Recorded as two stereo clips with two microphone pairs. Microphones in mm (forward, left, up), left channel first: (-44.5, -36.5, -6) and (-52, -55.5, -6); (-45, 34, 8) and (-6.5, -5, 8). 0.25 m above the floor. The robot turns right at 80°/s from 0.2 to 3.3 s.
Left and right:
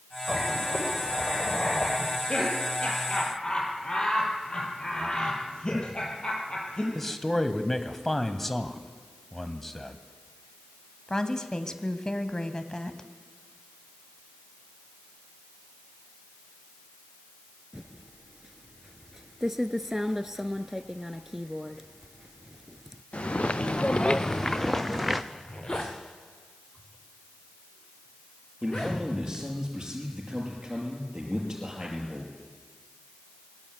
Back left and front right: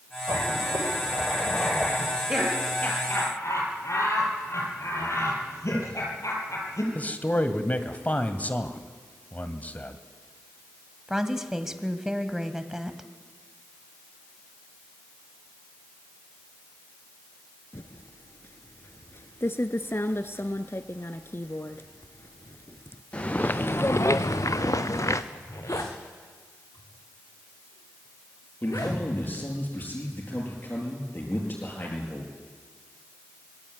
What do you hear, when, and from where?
0.3 s writing: 65° right, 9 m; by 1.9 s 65° left, 9 m
2.0 s laughter: 5° left, 7.5 m; by 6.8 s 110° left, 7.5 m
7.0 s a man speaking: 135° left, 1.6 m
11.1 s a woman speaking: 35° left, 1.6 m
17.7 s typing on a keyboard: 175° left, 1.1 m
23.1 s footsteps: 65° left, 1.6 m; by 25.2 s 160° left, 1.8 m
25.3 s a zipper: 115° left, 4 m
28.6 s a man speaking: 175° right, 7 m